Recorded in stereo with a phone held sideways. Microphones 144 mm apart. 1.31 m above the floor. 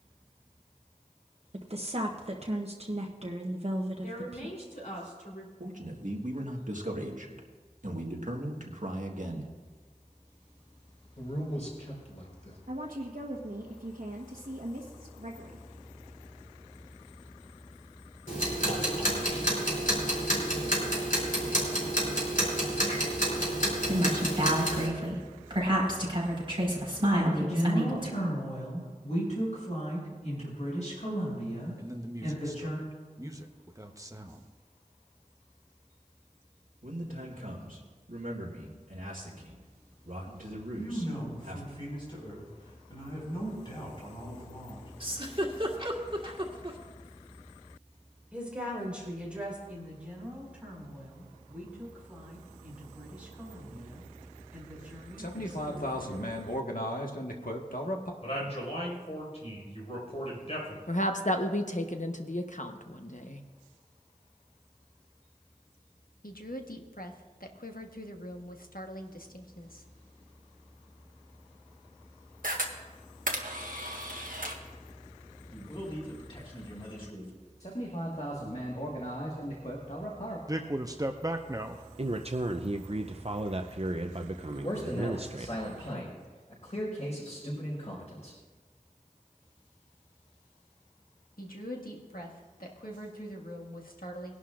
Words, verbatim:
like the sap that turns to nectar in the velvet of the peach. There remains to us to... Fortunately, we were not discouraged, and we determined to try again. The room was kept like that. I want you to go with me, if you can, to see a Missus Gregory. She bowed gravely, perhaps to cover the trace of a smile he was unable to. Turmoil, we took flight into British Columbia, and then the music and the started. Music without sound. When the time comes, remember me and ask the king. Rotten to the roots. You know, from Phoenix to Earth, and I have no doubt on all the bonds. His gallantry addressed in the general turmoil, we took flight into British Columbia, and the journey... seventy-five thousand men organized and equipped our republic. But on July fourteenth, you reported definitely. Perhaps that will be taken into the account one day. He drew a deep breath that quivered through the room with startling distinctness. You will leave the protection of your mother's roof. seventy-five thousand men organized and equipped our republic. Dick would have stepped back now. In return, he agreed to follow that period by becoming Worse than that was the Silent Pine, a clear case of stupid incompetence. He drew a deep breath that quivered through the room with startling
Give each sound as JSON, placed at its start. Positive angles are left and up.
{"t": 1.5, "sound": "a woman speaking", "side_deg": -45, "distance_m": 0.8}
{"t": 4.0, "sound": "a woman speaking", "side_deg": 60, "distance_m": 3.5}
{"t": 5.6, "sound": "a man speaking", "side_deg": -60, "distance_m": 1.6}
{"t": 11.2, "sound": "a man speaking", "side_deg": 50, "distance_m": 4.5}
{"t": 12.7, "sound": "a woman speaking", "side_deg": -80, "distance_m": 1.2}
{"t": 18.3, "sound": "ticking", "side_deg": 65, "distance_m": 3.5}
{"t": 23.9, "sound": "a woman speaking", "side_deg": -35, "distance_m": 4.5}
{"t": 27.1, "sound": "a woman speaking", "side_deg": 55, "distance_m": 7.0}
{"t": 31.8, "sound": "a man speaking", "side_deg": -25, "distance_m": 1.0}
{"t": 36.8, "sound": "a man speaking", "side_deg": -70, "distance_m": 2.0}
{"t": 40.7, "sound": "a man speaking", "side_deg": 35, "distance_m": 5.5}
{"t": 45.0, "sound": "a giggle", "side_deg": -35, "distance_m": 1.4}
{"t": 48.3, "sound": "a woman speaking", "side_deg": -10, "distance_m": 4.5}
{"t": 49.7, "sound": "a woman speaking", "side_deg": -10, "distance_m": 5.0}
{"t": 55.2, "sound": "a man speaking", "side_deg": 75, "distance_m": 1.5}
{"t": 58.2, "sound": "a man speaking", "side_deg": 45, "distance_m": 5.0}
{"t": 60.9, "sound": "a woman speaking", "side_deg": 60, "distance_m": 1.0}
{"t": 66.2, "sound": "a woman speaking", "side_deg": 80, "distance_m": 1.1}
{"t": 72.4, "sound": "a camera shutter", "side_deg": -70, "distance_m": 1.3}
{"t": 75.5, "sound": "a man speaking", "side_deg": 40, "distance_m": 5.0}
{"t": 77.6, "sound": "a man speaking", "side_deg": 50, "distance_m": 1.6}
{"t": 80.5, "sound": "a man speaking", "side_deg": -25, "distance_m": 0.5}
{"t": 82.0, "sound": "a man speaking", "side_deg": -45, "distance_m": 0.5}
{"t": 84.6, "sound": "a man speaking", "side_deg": 50, "distance_m": 4.5}
{"t": 91.4, "sound": "a woman speaking", "side_deg": 85, "distance_m": 1.8}